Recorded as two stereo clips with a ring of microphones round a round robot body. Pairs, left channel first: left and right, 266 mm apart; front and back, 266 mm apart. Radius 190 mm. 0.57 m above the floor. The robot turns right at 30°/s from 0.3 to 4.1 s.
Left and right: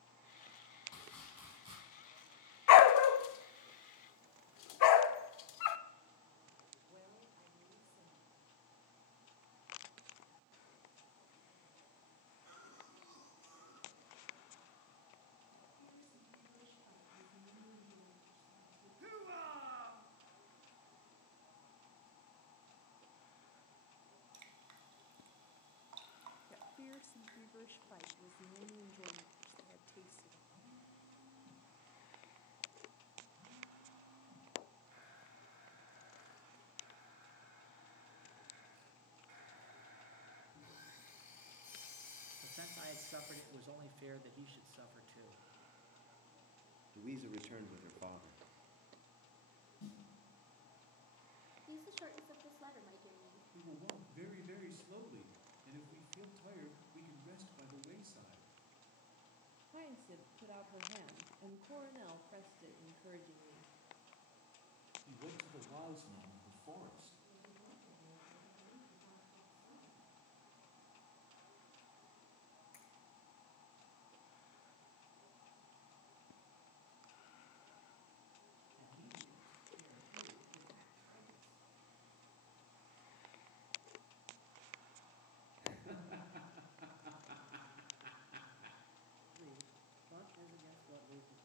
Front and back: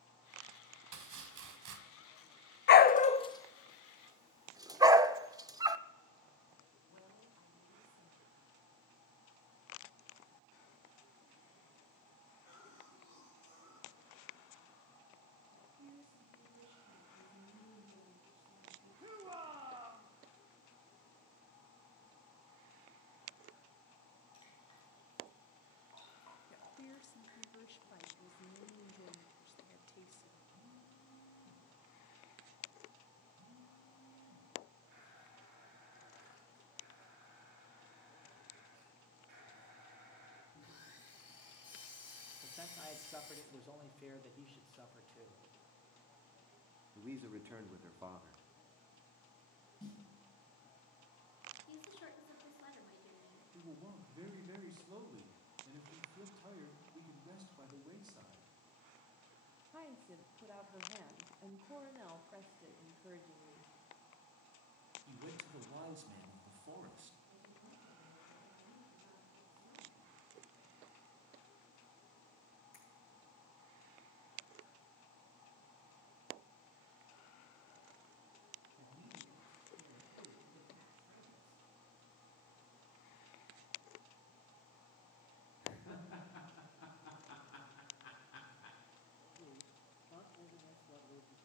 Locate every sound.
0.9 s chopping: 170° left, 1.0 m; by 1.8 s 165° right, 1.0 m
2.7 s a dog barking: 60° left, 0.5 m; by 5.8 s 100° left, 0.5 m
6.9 s a woman speaking: 40° right, 2 m
12.4 s a cough: 95° right, 2.5 m
15.5 s a woman speaking: 105° right, 4.5 m
19.0 s a shout: 110° right, 1.0 m
24.3 s dripping: 75° right, 0.9 m
26.5 s a woman speaking: 10° left, 0.8 m
30.5 s a phone buzzing: 175° right, 3 m
34.9 s a blender: 110° right, 5.5 m
40.5 s sawing: 30° left, 7.5 m
42.4 s a man speaking: 90° right, 0.8 m
47.0 s a man speaking: 105° right, 0.7 m
49.8 s a snare drum: 75° left, 4 m
51.7 s a woman speaking: 15° right, 1.9 m
53.5 s a man speaking: 115° right, 1.2 m
59.7 s a woman speaking: 105° right, 0.6 m
65.1 s a man speaking: 155° right, 1.1 m
67.3 s a woman speaking: 120° right, 4.5 m
72.7 s a finger snap: 35° left, 7 m
78.8 s a man speaking: 110° right, 4 m
85.6 s laughter: 40° right, 1.6 m
89.4 s a man speaking: 60° right, 0.9 m